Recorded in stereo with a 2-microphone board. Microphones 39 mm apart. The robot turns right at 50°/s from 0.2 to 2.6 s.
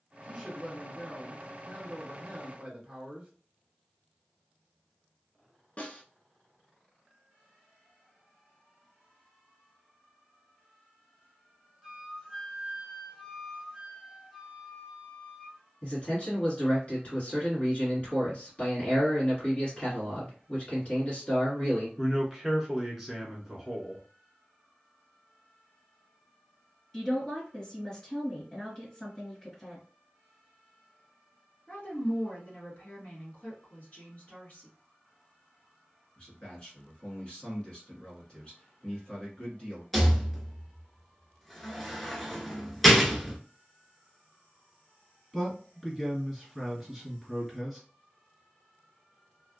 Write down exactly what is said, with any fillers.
You should let him down, hand over hand, by the powers. His attention was directed to a certain region in Taurus by an error in a previous catalog, which contained a star really. Bruno carefully examined the hole. If you don't like this, you must tell me, and I'll get something you could fit. Rather more than a repairman and clerk was James Darcy. He was a bachelor with only some distant relatives, and he thought a good deal. But, began Miss Frances in protest.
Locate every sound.
0.2 s a man speaking: centre (ahead or behind), 1.2 m; by 3.3 s 15° right (ahead or behind), 1.2 m
5.8 s a snare drum: 40° left (ahead or behind), 0.7 m
11.8 s a flute: centre (ahead or behind), 0.9 m
15.8 s a man speaking: 35° left (ahead or behind), 1.7 m
22.0 s a man speaking: 5° right (ahead or behind), 1.1 m
26.9 s a woman speaking: 15° left (ahead or behind), 1.6 m
31.7 s a woman speaking: 45° left (ahead or behind), 1.7 m
36.2 s a man speaking: 25° left (ahead or behind), 1.2 m
39.9 s a rattle: 5° left (ahead or behind), 0.7 m
45.3 s a man speaking: 5° left (ahead or behind), 1.8 m